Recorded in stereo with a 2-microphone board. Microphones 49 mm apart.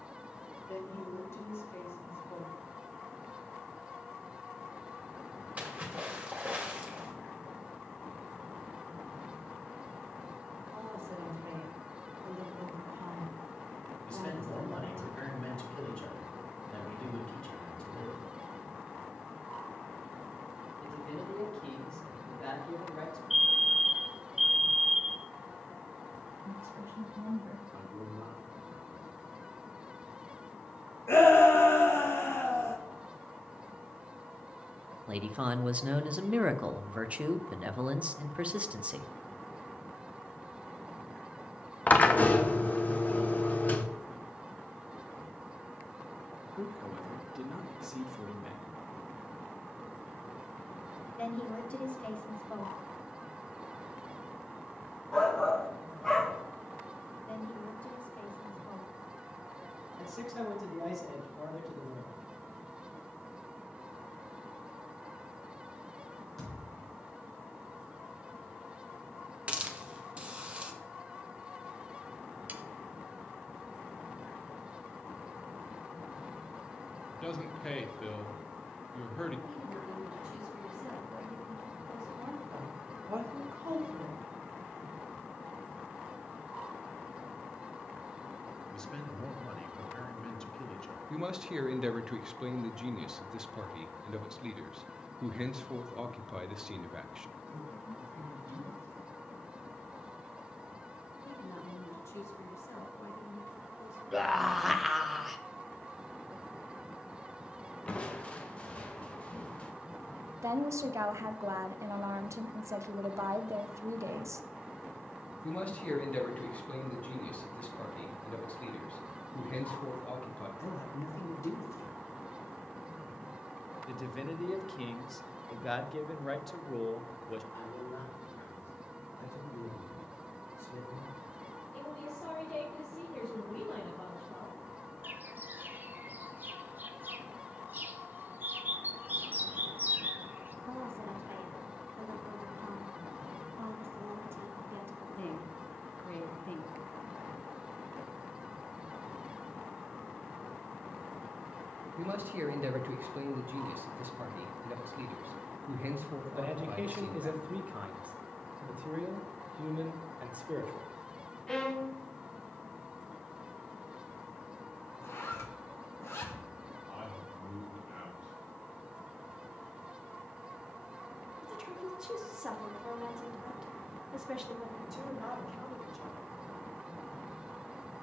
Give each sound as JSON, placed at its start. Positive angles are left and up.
{"t": 0.7, "sound": "a woman speaking", "side_deg": 60, "distance_m": 1.7}
{"t": 5.6, "sound": "a splash", "side_deg": -30, "distance_m": 1.8}
{"t": 10.7, "sound": "a woman speaking", "side_deg": -55, "distance_m": 1.4}
{"t": 14.0, "sound": "a man speaking", "side_deg": 20, "distance_m": 4.0}
{"t": 20.8, "sound": "a man speaking", "side_deg": 15, "distance_m": 3.0}
{"t": 23.3, "sound": "a fire alarm", "side_deg": -5, "distance_m": 0.7}
{"t": 26.4, "sound": "a woman speaking", "side_deg": -60, "distance_m": 2.0}
{"t": 27.7, "sound": "a man speaking", "side_deg": -45, "distance_m": 1.0}
{"t": 31.1, "sound": "a shout", "side_deg": 75, "distance_m": 3.0}
{"t": 35.1, "sound": "a man speaking", "side_deg": -30, "distance_m": 0.5}
{"t": 41.9, "sound": "a drill", "side_deg": 35, "distance_m": 0.8}
{"t": 46.5, "sound": "a man speaking", "side_deg": -10, "distance_m": 1.5}
{"t": 51.1, "sound": "a woman speaking", "side_deg": 30, "distance_m": 1.0}
{"t": 55.1, "sound": "a shout", "side_deg": 15, "distance_m": 1.2}
{"t": 57.2, "sound": "a woman speaking", "side_deg": 30, "distance_m": 1.0}
{"t": 60.0, "sound": "a man speaking", "side_deg": -5, "distance_m": 3.0}
{"t": 66.4, "sound": "a thud", "side_deg": 0, "distance_m": 4.5}
{"t": 69.5, "sound": "a hiss", "side_deg": -25, "distance_m": 1.0}
{"t": 72.5, "sound": "sawing", "side_deg": -40, "distance_m": 0.6}
{"t": 77.1, "sound": "a man speaking", "side_deg": 10, "distance_m": 0.8}
{"t": 79.5, "sound": "a woman speaking", "side_deg": -20, "distance_m": 4.0}
{"t": 82.2, "sound": "a woman speaking", "side_deg": -60, "distance_m": 1.2}
{"t": 88.7, "sound": "a man speaking", "side_deg": 15, "distance_m": 0.8}
{"t": 91.1, "sound": "a man speaking", "side_deg": -10, "distance_m": 0.5}
{"t": 97.5, "sound": "a man speaking", "side_deg": 70, "distance_m": 2.5}
{"t": 101.2, "sound": "a woman speaking", "side_deg": 75, "distance_m": 1.9}
{"t": 104.1, "sound": "a scream", "side_deg": -5, "distance_m": 0.8}
{"t": 107.9, "sound": "crushing", "side_deg": 25, "distance_m": 1.0}
{"t": 110.4, "sound": "a woman speaking", "side_deg": -85, "distance_m": 0.6}
{"t": 115.4, "sound": "a man speaking", "side_deg": 25, "distance_m": 1.5}
{"t": 120.6, "sound": "a man speaking", "side_deg": 85, "distance_m": 1.7}
{"t": 123.9, "sound": "a man speaking", "side_deg": 5, "distance_m": 0.6}
{"t": 127.5, "sound": "a man speaking", "side_deg": 75, "distance_m": 2.5}
{"t": 129.2, "sound": "a man speaking", "side_deg": 70, "distance_m": 3.0}
{"t": 131.7, "sound": "a woman speaking", "side_deg": 15, "distance_m": 2.5}
{"t": 135.0, "sound": "a bird", "side_deg": -40, "distance_m": 0.5}
{"t": 140.7, "sound": "a woman speaking", "side_deg": -50, "distance_m": 1.0}
{"t": 145.2, "sound": "a woman speaking", "side_deg": 30, "distance_m": 1.0}
{"t": 152.0, "sound": "a man speaking", "side_deg": -45, "distance_m": 1.0}
{"t": 156.4, "sound": "a man speaking", "side_deg": -30, "distance_m": 0.9}
{"t": 161.5, "sound": "a violin", "side_deg": 15, "distance_m": 0.8}
{"t": 165.0, "sound": "a zipper", "side_deg": 60, "distance_m": 1.7}
{"t": 166.9, "sound": "a man speaking", "side_deg": -25, "distance_m": 4.0}
{"t": 171.4, "sound": "a woman speaking", "side_deg": -10, "distance_m": 1.0}
{"t": 174.8, "sound": "a woman speaking", "side_deg": -10, "distance_m": 3.0}